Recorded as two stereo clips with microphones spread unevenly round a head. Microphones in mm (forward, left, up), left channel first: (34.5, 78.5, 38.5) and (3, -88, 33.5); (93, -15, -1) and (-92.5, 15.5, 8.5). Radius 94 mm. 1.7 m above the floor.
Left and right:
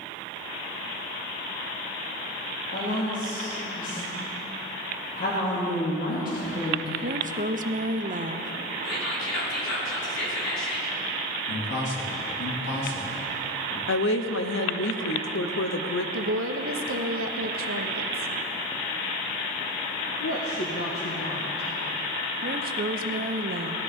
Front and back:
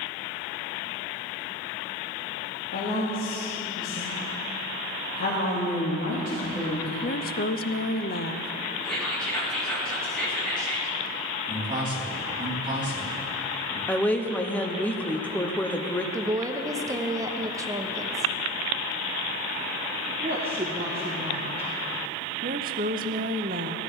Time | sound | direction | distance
2.7 | a woman speaking | 40° left | 2.5 m
7.0 | a woman speaking | 55° right | 0.6 m
8.8 | whispering | 75° left | 6 m
11.5 | a man speaking | 105° left | 4.5 m
13.9 | a woman speaking | 75° left | 0.9 m
16.1 | a woman speaking | 115° right | 0.9 m
20.2 | a woman speaking | 115° left | 1.3 m
22.4 | a woman speaking | 145° right | 0.8 m